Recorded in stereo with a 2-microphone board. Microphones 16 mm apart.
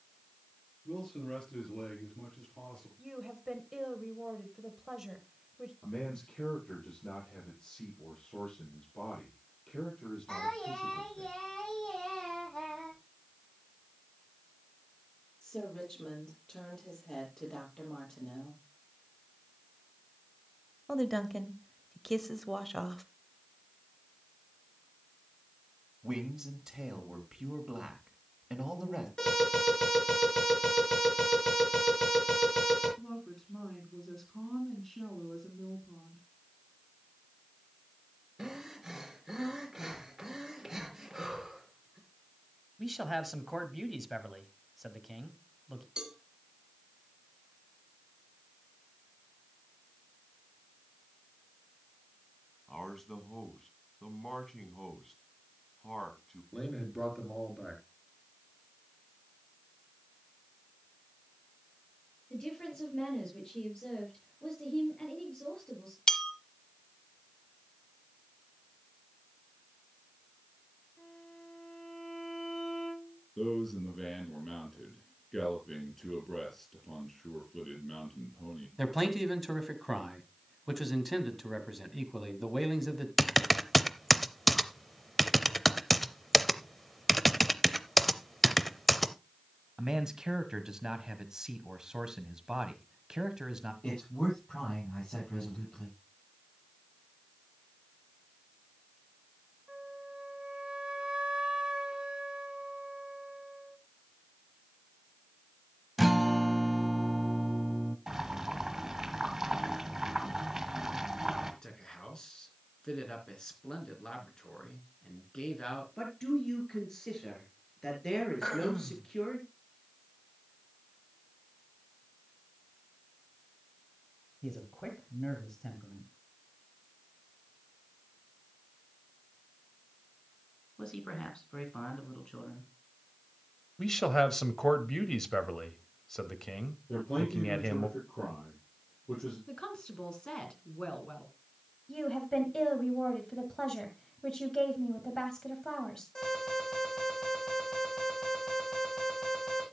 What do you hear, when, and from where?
0.8 s a man speaking: 75° left (ahead or behind), 6 m
3.0 s a woman speaking: 20° right (ahead or behind), 1.3 m
5.8 s a man speaking: 60° left (ahead or behind), 7.5 m
10.3 s singing: 70° left (ahead or behind), 10 m
15.4 s a woman speaking: 50° left (ahead or behind), 7 m
20.9 s a woman speaking: 10° left (ahead or behind), 0.9 m
26.0 s a man speaking: 30° right (ahead or behind), 1.7 m
29.2 s an alarm: 55° left (ahead or behind), 6 m
33.0 s a woman speaking: 10° left (ahead or behind), 2.5 m
38.4 s breathing: 15° right (ahead or behind), 4 m
42.8 s a man speaking: centre (ahead or behind), 1.3 m
46.0 s a cowbell: 50° right (ahead or behind), 2 m
52.7 s a man speaking: 15° left (ahead or behind), 2.0 m
56.5 s a man speaking: 30° left (ahead or behind), 4.5 m
62.3 s a woman speaking: 65° left (ahead or behind), 7 m
66.1 s a bell: 40° left (ahead or behind), 0.9 m
71.0 s a violin: 40° left (ahead or behind), 5.5 m
73.4 s a man speaking: 15° left (ahead or behind), 4.5 m
78.8 s a man speaking: 5° left (ahead or behind), 1.6 m
83.2 s typing on a keyboard: 10° left (ahead or behind), 0.5 m
89.8 s a man speaking: 35° right (ahead or behind), 1.3 m
93.8 s a man speaking: 80° left, 8.5 m
99.7 s a flute: 70° right (ahead or behind), 1.3 m
106.0 s a guitar: centre (ahead or behind), 0.7 m
108.1 s boiling: 30° right (ahead or behind), 1.9 m
111.6 s a man speaking: 55° left (ahead or behind), 3 m
116.0 s a man speaking: 40° left (ahead or behind), 4 m
118.4 s throat clearing: 10° left (ahead or behind), 2.0 m
124.4 s a man speaking: 30° left (ahead or behind), 1.4 m
130.8 s a man speaking: 70° left (ahead or behind), 2.5 m
133.8 s a man speaking: 30° left (ahead or behind), 1.0 m
136.9 s a man speaking: 75° left (ahead or behind), 7.5 m
139.5 s a woman speaking: 65° left (ahead or behind), 2.5 m
141.9 s a woman speaking: 45° left (ahead or behind), 1.9 m
146.2 s an alarm: 55° left (ahead or behind), 8.5 m